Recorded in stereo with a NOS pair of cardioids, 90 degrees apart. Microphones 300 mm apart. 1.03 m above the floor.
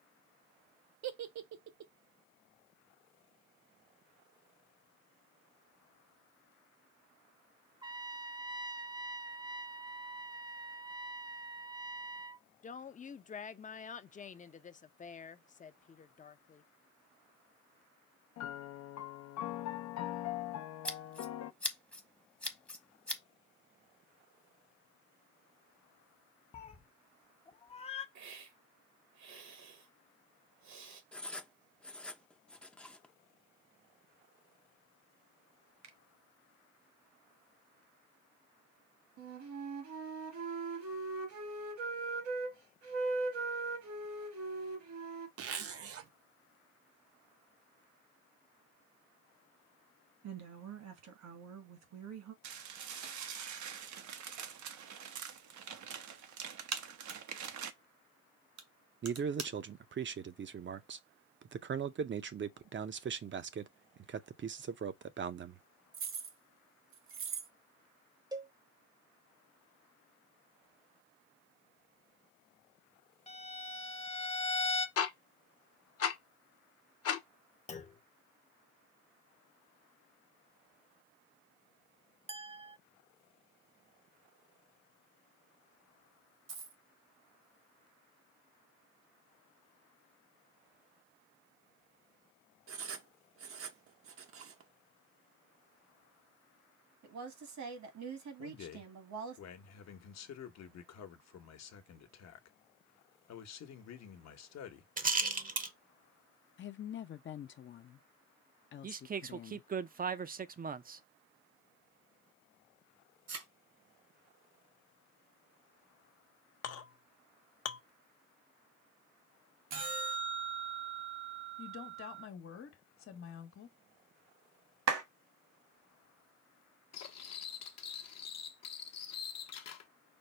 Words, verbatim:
Don't you drag my Aunt Jane into this affair, said Peter darkly. And hour after hour, with weary hook. Neither of the children appreciated these remarks, but the colonel good-naturedly put down his fishing basket and cut the pieces of rope that bound them. Was to say that news had reached day, him of Wallace. When, having considerably recovered from my second attack, I was sitting reading in my study. I have never been to one. Elsie These cakes will in. keep good five or six months. You don't doubt my word? Said my uncle.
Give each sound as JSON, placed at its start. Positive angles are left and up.
{"t": 1.0, "sound": "a giggle", "azimuth_deg": -65, "distance_m": 0.7}
{"t": 7.8, "sound": "a trumpet", "azimuth_deg": -15, "distance_m": 0.7}
{"t": 12.6, "sound": "a woman speaking", "azimuth_deg": 25, "distance_m": 0.6}
{"t": 18.4, "sound": "a piano", "azimuth_deg": 65, "distance_m": 0.6}
{"t": 20.9, "sound": "scissors", "azimuth_deg": 5, "distance_m": 0.9}
{"t": 26.5, "sound": "a cat meowing", "azimuth_deg": 20, "distance_m": 0.6}
{"t": 28.1, "sound": "a hiss", "azimuth_deg": -65, "distance_m": 1.3}
{"t": 31.1, "sound": "writing", "azimuth_deg": 5, "distance_m": 0.5}
{"t": 35.8, "sound": "a finger snap", "azimuth_deg": -65, "distance_m": 1.4}
{"t": 39.2, "sound": "a flute", "azimuth_deg": -70, "distance_m": 1.6}
{"t": 45.4, "sound": "a zipper", "azimuth_deg": -50, "distance_m": 0.6}
{"t": 50.2, "sound": "a woman speaking", "azimuth_deg": -70, "distance_m": 1.9}
{"t": 52.4, "sound": "dishes clattering", "azimuth_deg": -70, "distance_m": 0.7}
{"t": 56.7, "sound": "a crack", "azimuth_deg": -65, "distance_m": 1.7}
{"t": 59.0, "sound": "a man speaking", "azimuth_deg": -40, "distance_m": 0.6}
{"t": 65.9, "sound": "keys jangling", "azimuth_deg": -45, "distance_m": 0.6}
{"t": 68.3, "sound": "a cowbell", "azimuth_deg": -15, "distance_m": 0.7}
{"t": 73.3, "sound": "a violin", "azimuth_deg": 20, "distance_m": 0.6}
{"t": 75.0, "sound": "ticking", "azimuth_deg": 55, "distance_m": 0.9}
{"t": 77.7, "sound": "a clunk", "azimuth_deg": 25, "distance_m": 0.7}
{"t": 82.3, "sound": "a clink", "azimuth_deg": -20, "distance_m": 0.6}
{"t": 86.5, "sound": "a dropped coin", "azimuth_deg": -60, "distance_m": 1.3}
{"t": 92.7, "sound": "writing", "azimuth_deg": -45, "distance_m": 0.7}
{"t": 97.0, "sound": "a woman speaking", "azimuth_deg": -65, "distance_m": 1.6}
{"t": 98.4, "sound": "a man speaking", "azimuth_deg": 60, "distance_m": 1.1}
{"t": 105.0, "sound": "a rattle", "azimuth_deg": -30, "distance_m": 0.8}
{"t": 106.6, "sound": "a woman speaking", "azimuth_deg": 40, "distance_m": 0.6}
{"t": 108.8, "sound": "a man speaking", "azimuth_deg": -30, "distance_m": 0.5}
{"t": 113.3, "sound": "a thud", "azimuth_deg": -70, "distance_m": 1.9}
{"t": 116.6, "sound": "a clink", "azimuth_deg": 55, "distance_m": 0.7}
{"t": 119.7, "sound": "a bell", "azimuth_deg": -60, "distance_m": 1.3}
{"t": 121.6, "sound": "a woman speaking", "azimuth_deg": 45, "distance_m": 1.3}
{"t": 124.9, "sound": "a clap", "azimuth_deg": -70, "distance_m": 1.6}
{"t": 126.9, "sound": "cutlery clinking", "azimuth_deg": 60, "distance_m": 0.9}